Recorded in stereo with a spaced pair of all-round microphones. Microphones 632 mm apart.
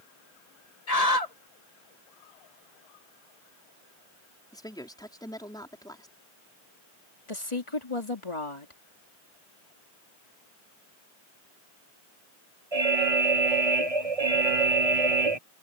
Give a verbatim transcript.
His fingers touched the metal knob at last. The secret was abroad.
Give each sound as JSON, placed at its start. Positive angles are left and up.
{"t": 0.9, "sound": "a scream", "side_deg": 70}
{"t": 4.5, "sound": "a woman speaking", "side_deg": 5}
{"t": 7.3, "sound": "a woman speaking", "side_deg": 50}
{"t": 12.7, "sound": "an alarm", "side_deg": -65}